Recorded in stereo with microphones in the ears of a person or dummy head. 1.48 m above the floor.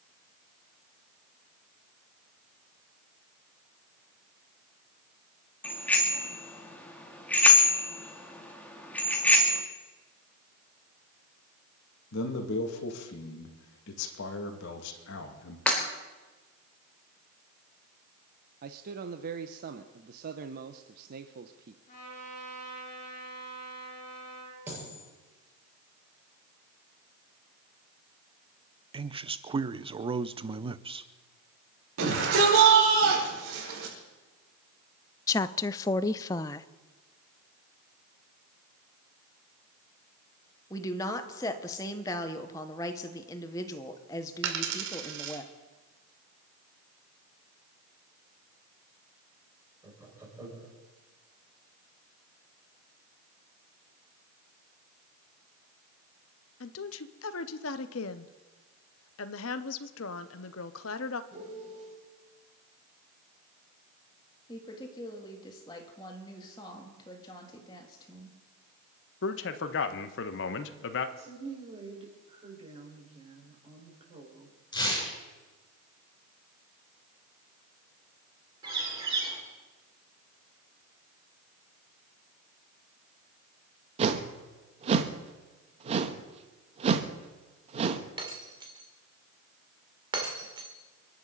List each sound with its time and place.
5.6 s a bicycle bell: 10° left (ahead or behind), 2 m
12.1 s a man speaking: 70° left (ahead or behind), 2.5 m
15.7 s breaking glass: 10° left (ahead or behind), 4 m
18.6 s a man speaking: 50° right (ahead or behind), 0.9 m
21.9 s a trumpet: 50° left (ahead or behind), 9 m
24.7 s a dropped coin: 10° right (ahead or behind), 10 m
28.9 s a man speaking: 25° right (ahead or behind), 0.7 m
32.0 s a shout: 80° right, 5 m
35.3 s a woman speaking: 20° left (ahead or behind), 0.5 m
40.7 s a woman speaking: 20° left (ahead or behind), 1.3 m
44.4 s a dropped coin: 70° right (ahead or behind), 2.5 m
49.8 s laughter: 20° right (ahead or behind), 5.5 m
56.6 s a woman speaking: 75° left (ahead or behind), 1.0 m
61.3 s a piano: 35° right (ahead or behind), 4.5 m
64.5 s a woman speaking: 25° left (ahead or behind), 3 m
69.2 s a man speaking: 75° left (ahead or behind), 1.2 m
71.2 s a woman speaking: 35° right (ahead or behind), 5 m
74.7 s tearing paper: 20° left (ahead or behind), 5.5 m
78.6 s a bird: 20° right (ahead or behind), 8 m
84.0 s a whoosh: 30° right (ahead or behind), 1.2 m
88.2 s breaking glass: 25° right (ahead or behind), 2 m